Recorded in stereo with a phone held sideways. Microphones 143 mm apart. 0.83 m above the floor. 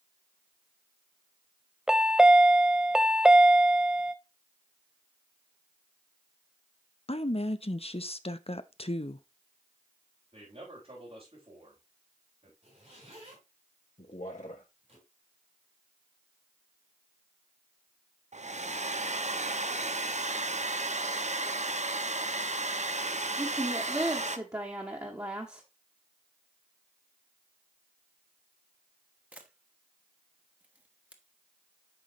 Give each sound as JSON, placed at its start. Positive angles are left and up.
{"t": 1.9, "sound": "a chime", "side_deg": -5, "distance_m": 0.5}
{"t": 7.1, "sound": "a woman speaking", "side_deg": 45, "distance_m": 0.5}
{"t": 10.3, "sound": "a man speaking", "side_deg": -45, "distance_m": 4.0}
{"t": 12.6, "sound": "a zipper", "side_deg": -50, "distance_m": 4.5}
{"t": 14.0, "sound": "a man speaking", "side_deg": 60, "distance_m": 1.1}
{"t": 18.3, "sound": "a hair dryer", "side_deg": -55, "distance_m": 0.7}
{"t": 23.4, "sound": "a woman speaking", "side_deg": -25, "distance_m": 1.5}
{"t": 29.3, "sound": "a camera shutter", "side_deg": -10, "distance_m": 1.2}